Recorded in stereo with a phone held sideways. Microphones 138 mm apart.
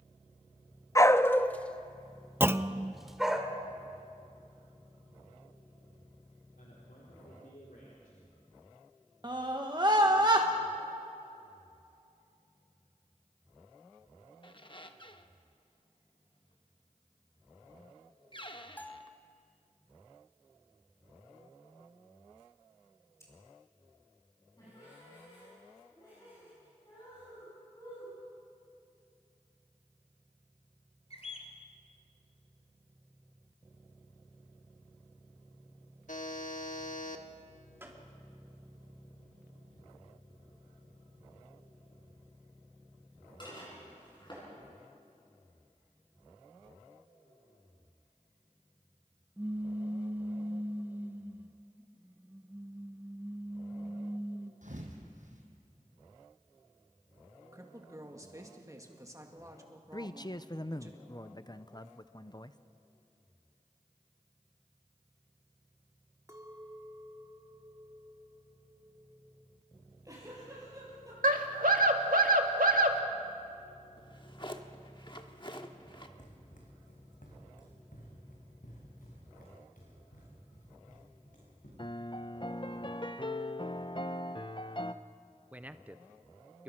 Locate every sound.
0.9 s a dog barking: 25° left (ahead or behind), 0.6 m; by 3.4 s 5° right (ahead or behind), 2 m
2.4 s a clunk: 15° right (ahead or behind), 0.6 m
6.6 s a man speaking: 85° left, 4 m
9.2 s a scream: 30° right (ahead or behind), 1.4 m
14.4 s a squeak: 35° left (ahead or behind), 1.0 m
18.8 s a bell: 15° left (ahead or behind), 1.3 m
23.2 s scissors: 20° left (ahead or behind), 5 m
24.6 s laughter: 30° left (ahead or behind), 9.5 m
31.1 s a bird: 50° left (ahead or behind), 2.5 m
36.1 s a buzzer: 65° left (ahead or behind), 1.5 m
37.8 s a gunshot: 15° right (ahead or behind), 2.5 m
43.4 s dishes clattering: 35° left (ahead or behind), 9 m
49.4 s a pop: 10° right (ahead or behind), 0.5 m
54.6 s a thud: 65° right (ahead or behind), 3.5 m
57.5 s a woman speaking: 25° right (ahead or behind), 2 m
59.9 s a man speaking: 30° left (ahead or behind), 0.6 m
66.3 s a clink: 20° right (ahead or behind), 2 m
69.7 s a giggle: 25° right (ahead or behind), 8.5 m
71.2 s a scream: 85° right, 2.5 m
74.0 s a drawer: 35° left (ahead or behind), 1.2 m
76.2 s running footsteps: 65° left (ahead or behind), 4 m
81.8 s a piano: 35° left (ahead or behind), 0.6 m
85.5 s a man speaking: 10° right (ahead or behind), 0.7 m